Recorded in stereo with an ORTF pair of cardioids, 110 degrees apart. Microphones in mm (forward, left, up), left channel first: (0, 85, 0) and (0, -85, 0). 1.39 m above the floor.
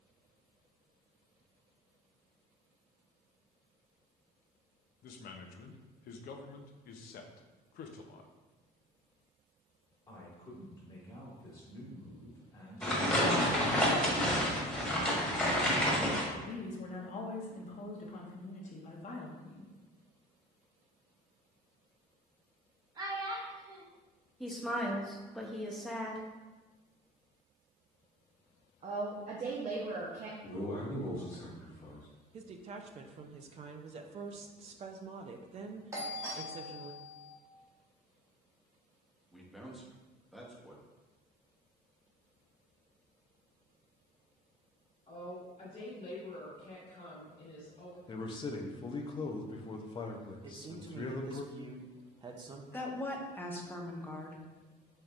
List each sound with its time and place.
5.0 s a man speaking: 60° left, 0.6 m
10.1 s a man speaking: 30° left, 1.6 m
12.8 s crumpling: 5° left, 1.3 m
16.3 s a woman speaking: 45° left, 1.0 m
23.0 s a child speaking: 25° right, 1.0 m
24.4 s a woman speaking: straight ahead, 0.8 m
28.8 s a woman speaking: 40° right, 0.6 m
30.4 s a man speaking: 35° left, 1.2 m
32.3 s a woman speaking: 40° right, 0.5 m
35.9 s a doorbell: 20° right, 1.0 m
39.3 s a man speaking: straight ahead, 0.9 m
45.1 s a woman speaking: 35° left, 1.7 m
48.1 s a man speaking: 30° left, 0.5 m
50.4 s a man speaking: 25° right, 0.6 m
52.7 s a woman speaking: 10° left, 0.7 m